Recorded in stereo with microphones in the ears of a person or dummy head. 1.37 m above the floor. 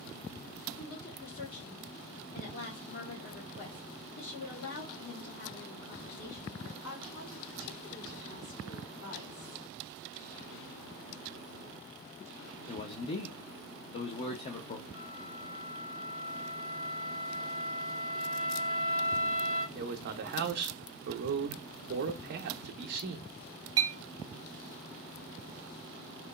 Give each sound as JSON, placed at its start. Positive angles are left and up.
{"t": 0.8, "sound": "a woman speaking", "side_deg": 60, "distance_m": 1.3}
{"t": 6.8, "sound": "a woman speaking", "side_deg": 80, "distance_m": 2.5}
{"t": 12.7, "sound": "a man speaking", "side_deg": 30, "distance_m": 0.5}
{"t": 14.9, "sound": "a flute", "side_deg": 45, "distance_m": 2.5}
{"t": 19.8, "sound": "a man speaking", "side_deg": -55, "distance_m": 0.5}
{"t": 23.8, "sound": "a clink", "side_deg": -15, "distance_m": 0.7}